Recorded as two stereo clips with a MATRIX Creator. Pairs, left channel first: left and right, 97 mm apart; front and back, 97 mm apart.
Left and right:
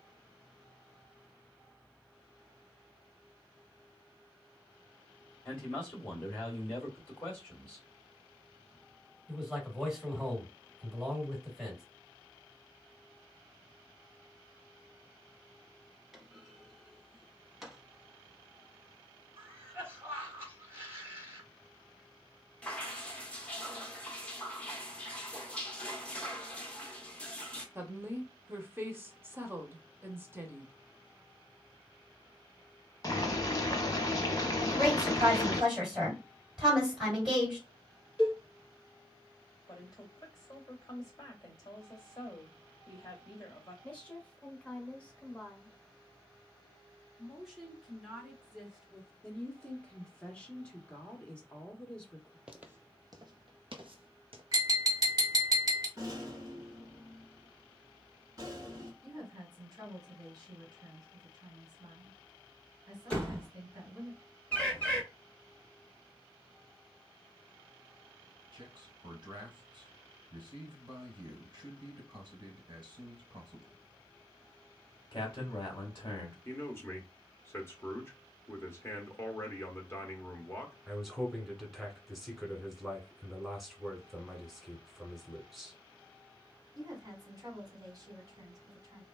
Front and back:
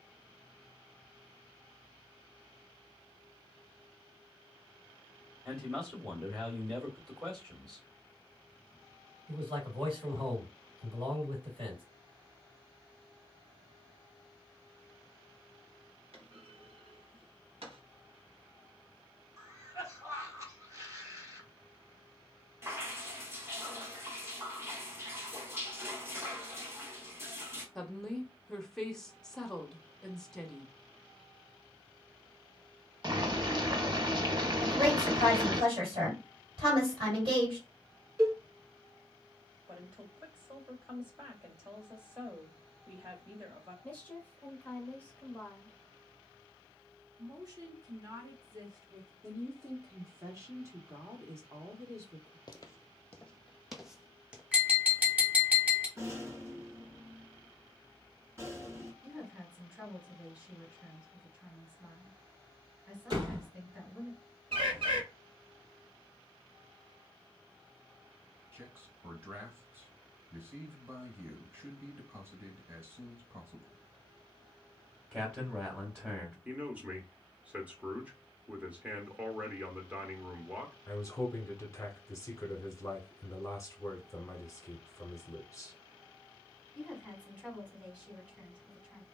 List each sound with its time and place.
5.5 s a man speaking: 150° left, 1.6 m
9.3 s a man speaking: 175° right, 1.8 m
16.1 s a clunk: 175° right, 1.0 m
19.4 s a cough: 145° right, 1.2 m
22.6 s dripping: 150° left, 0.9 m
27.8 s a woman speaking: 75° right, 0.8 m
33.0 s boiling: 140° left, 0.7 m
34.6 s a woman speaking: 170° right, 1.9 m
38.2 s a cowbell: 125° left, 1.1 m
39.7 s a woman speaking: 140° left, 1.5 m
43.8 s a woman speaking: 40° left, 1.0 m
47.2 s a woman speaking: 170° right, 1.1 m
49.2 s a woman speaking: 155° left, 1.0 m
52.5 s footsteps: 10° right, 0.5 m; by 54.4 s 100° right, 1.1 m
54.5 s tapping: 115° right, 1.7 m
56.0 s a rattle: 130° right, 0.9 m
59.0 s a woman speaking: 110° right, 1.6 m
63.1 s a door slam: 160° left, 1.3 m
64.5 s a bird: 170° left, 1.4 m
68.5 s a man speaking: 120° right, 1.4 m
75.1 s a man speaking: 105° left, 1.0 m
76.5 s a man speaking: 120° left, 0.8 m
80.9 s a man speaking: straight ahead, 1.2 m
86.8 s a woman speaking: 105° right, 1.6 m